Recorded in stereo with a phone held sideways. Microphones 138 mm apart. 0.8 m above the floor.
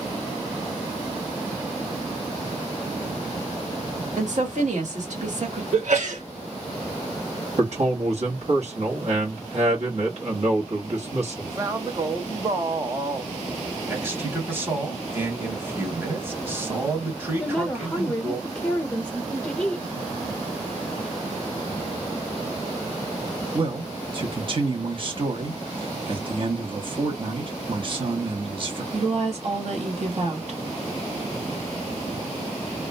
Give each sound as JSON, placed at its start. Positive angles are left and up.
{"t": 4.2, "sound": "a woman speaking", "side_deg": -65, "distance_m": 1.4}
{"t": 5.7, "sound": "a sneeze", "side_deg": -70, "distance_m": 1.3}
{"t": 7.6, "sound": "a man speaking", "side_deg": -60, "distance_m": 1.0}
{"t": 11.4, "sound": "a man speaking", "side_deg": -30, "distance_m": 0.7}
{"t": 13.9, "sound": "a man speaking", "side_deg": -20, "distance_m": 1.3}
{"t": 17.4, "sound": "a woman speaking", "side_deg": 10, "distance_m": 0.8}
{"t": 23.5, "sound": "a man speaking", "side_deg": -40, "distance_m": 0.7}
{"t": 28.9, "sound": "a woman speaking", "side_deg": -55, "distance_m": 1.1}